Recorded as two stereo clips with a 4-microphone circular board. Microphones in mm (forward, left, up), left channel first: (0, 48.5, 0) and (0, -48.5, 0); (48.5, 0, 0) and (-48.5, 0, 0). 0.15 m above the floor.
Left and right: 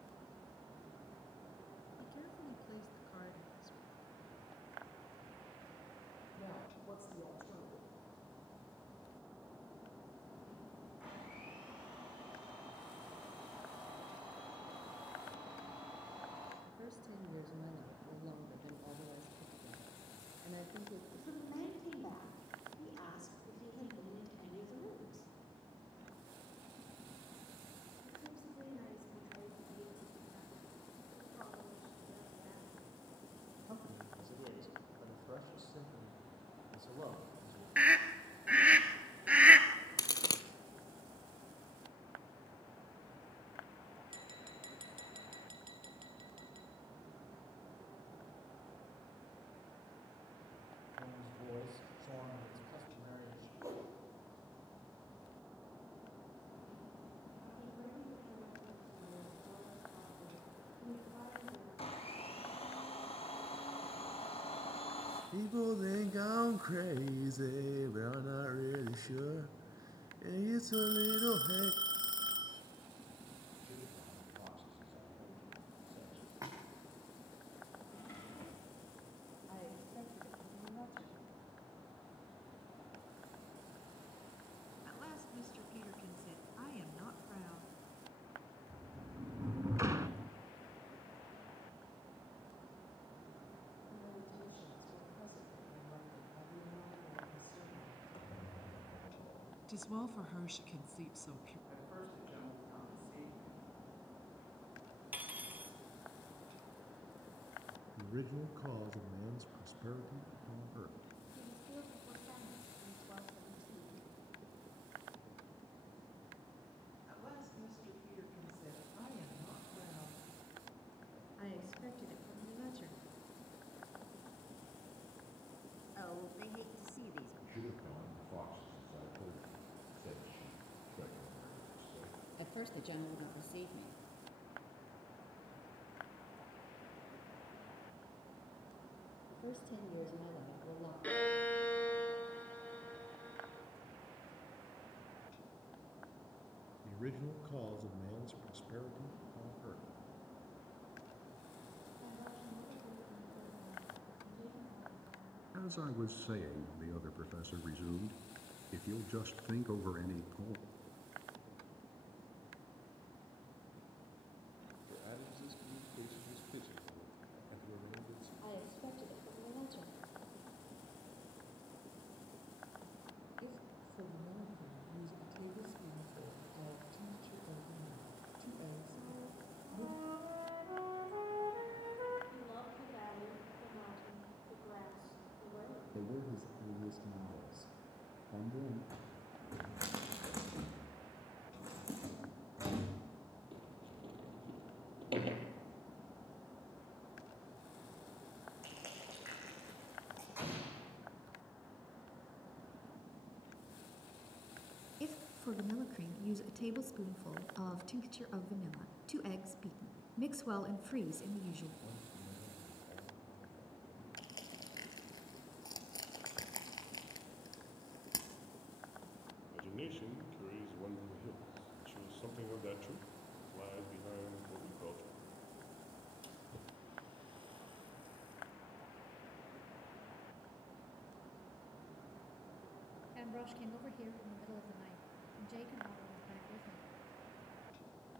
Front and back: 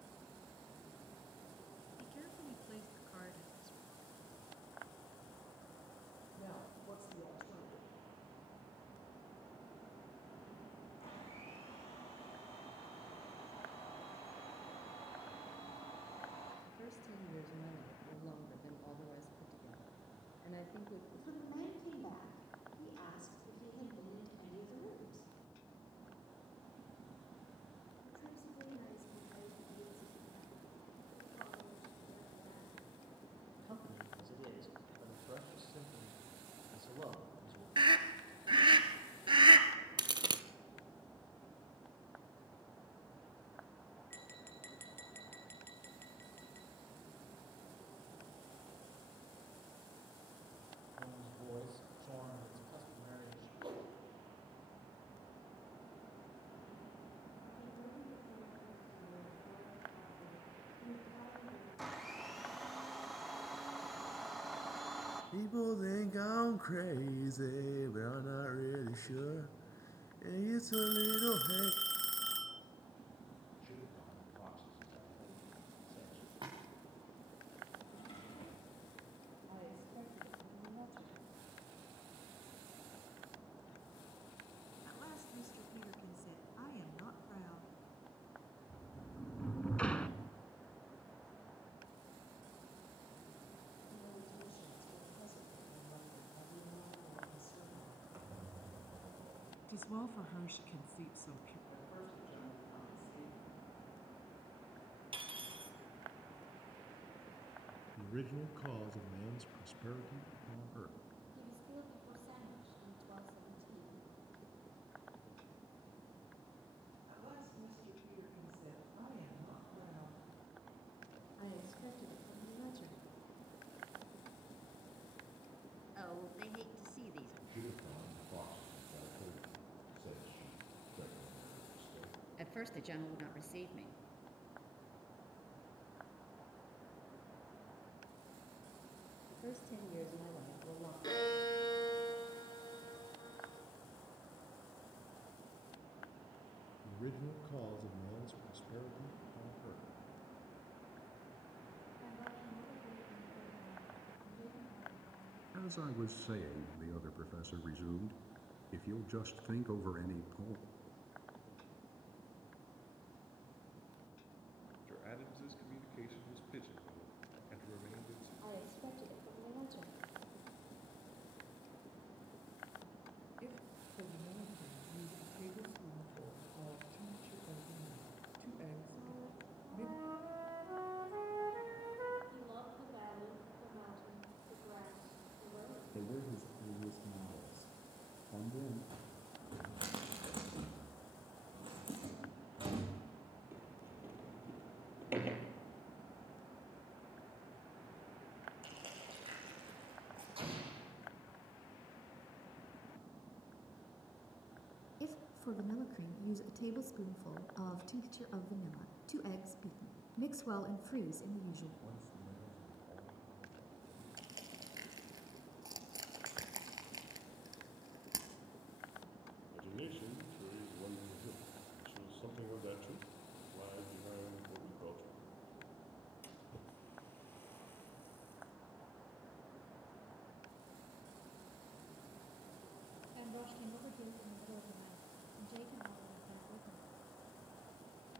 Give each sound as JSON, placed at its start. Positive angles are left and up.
{"t": 2.0, "sound": "a woman speaking", "azimuth_deg": 80, "distance_m": 2.0}
{"t": 6.4, "sound": "a woman speaking", "azimuth_deg": 25, "distance_m": 5.0}
{"t": 11.0, "sound": "a blender", "azimuth_deg": -10, "distance_m": 9.5}
{"t": 16.6, "sound": "a woman speaking", "azimuth_deg": -50, "distance_m": 2.5}
{"t": 21.1, "sound": "a woman speaking", "azimuth_deg": 40, "distance_m": 7.0}
{"t": 28.0, "sound": "a woman speaking", "azimuth_deg": -10, "distance_m": 8.0}
{"t": 33.5, "sound": "a man speaking", "azimuth_deg": -140, "distance_m": 5.0}
{"t": 37.8, "sound": "a scream", "azimuth_deg": -165, "distance_m": 2.0}
{"t": 40.0, "sound": "a crack", "azimuth_deg": 140, "distance_m": 0.8}
{"t": 44.1, "sound": "tapping", "azimuth_deg": -65, "distance_m": 2.5}
{"t": 51.0, "sound": "a man speaking", "azimuth_deg": -140, "distance_m": 6.0}
{"t": 53.6, "sound": "a whoosh", "azimuth_deg": -145, "distance_m": 5.5}
{"t": 57.4, "sound": "a woman speaking", "azimuth_deg": -10, "distance_m": 7.5}
{"t": 61.8, "sound": "a blender", "azimuth_deg": 90, "distance_m": 3.5}
{"t": 65.3, "sound": "singing", "azimuth_deg": -50, "distance_m": 0.7}
{"t": 70.7, "sound": "a phone ringing", "azimuth_deg": -90, "distance_m": 1.1}
{"t": 73.6, "sound": "a man speaking", "azimuth_deg": -80, "distance_m": 5.5}
{"t": 76.3, "sound": "a splash", "azimuth_deg": -145, "distance_m": 7.0}
{"t": 77.9, "sound": "a drawer", "azimuth_deg": 25, "distance_m": 5.5}
{"t": 79.5, "sound": "a woman speaking", "azimuth_deg": 165, "distance_m": 8.0}
{"t": 84.8, "sound": "a woman speaking", "azimuth_deg": 20, "distance_m": 1.8}
{"t": 88.7, "sound": "a sliding door", "azimuth_deg": -70, "distance_m": 1.0}
{"t": 93.9, "sound": "a woman speaking", "azimuth_deg": 20, "distance_m": 8.5}
{"t": 98.1, "sound": "a squeak", "azimuth_deg": 120, "distance_m": 3.0}
{"t": 99.7, "sound": "a woman speaking", "azimuth_deg": 5, "distance_m": 1.0}
{"t": 101.7, "sound": "a woman speaking", "azimuth_deg": -20, "distance_m": 10.0}
{"t": 105.1, "sound": "cutlery clinking", "azimuth_deg": -160, "distance_m": 2.0}
{"t": 108.0, "sound": "a man speaking", "azimuth_deg": -85, "distance_m": 1.4}
{"t": 111.3, "sound": "a woman speaking", "azimuth_deg": -170, "distance_m": 7.0}
{"t": 117.1, "sound": "a woman speaking", "azimuth_deg": -175, "distance_m": 6.0}
{"t": 121.4, "sound": "a woman speaking", "azimuth_deg": 10, "distance_m": 2.5}
{"t": 126.0, "sound": "a woman speaking", "azimuth_deg": 110, "distance_m": 1.5}
{"t": 127.4, "sound": "a man speaking", "azimuth_deg": -155, "distance_m": 4.5}
{"t": 132.4, "sound": "a woman speaking", "azimuth_deg": 85, "distance_m": 2.5}
{"t": 139.3, "sound": "a woman speaking", "azimuth_deg": 60, "distance_m": 4.0}
{"t": 141.0, "sound": "a violin", "azimuth_deg": 20, "distance_m": 2.0}
{"t": 146.8, "sound": "a man speaking", "azimuth_deg": 5, "distance_m": 1.9}
{"t": 152.0, "sound": "a woman speaking", "azimuth_deg": -70, "distance_m": 4.5}
{"t": 155.5, "sound": "a man speaking", "azimuth_deg": -140, "distance_m": 1.3}
{"t": 164.9, "sound": "a man speaking", "azimuth_deg": -75, "distance_m": 3.0}
{"t": 168.4, "sound": "a woman speaking", "azimuth_deg": 130, "distance_m": 4.0}
{"t": 173.4, "sound": "a woman speaking", "azimuth_deg": -110, "distance_m": 3.5}
{"t": 178.9, "sound": "a flute", "azimuth_deg": -125, "distance_m": 3.5}
{"t": 182.3, "sound": "a woman speaking", "azimuth_deg": 140, "distance_m": 5.5}
{"t": 185.9, "sound": "a man speaking", "azimuth_deg": -65, "distance_m": 2.5}
{"t": 188.9, "sound": "a cupboard door", "azimuth_deg": -145, "distance_m": 4.0}
{"t": 193.5, "sound": "a sliding door", "azimuth_deg": -115, "distance_m": 3.0}
{"t": 198.6, "sound": "crushing", "azimuth_deg": -155, "distance_m": 7.5}
{"t": 200.4, "sound": "an explosion", "azimuth_deg": -160, "distance_m": 6.0}
{"t": 205.0, "sound": "a woman speaking", "azimuth_deg": 5, "distance_m": 1.3}
{"t": 211.8, "sound": "a man speaking", "azimuth_deg": 115, "distance_m": 4.5}
{"t": 214.2, "sound": "crushing", "azimuth_deg": 135, "distance_m": 1.6}
{"t": 219.5, "sound": "a man speaking", "azimuth_deg": 175, "distance_m": 3.5}
{"t": 226.2, "sound": "a splash", "azimuth_deg": -70, "distance_m": 3.0}
{"t": 233.2, "sound": "a woman speaking", "azimuth_deg": -175, "distance_m": 3.0}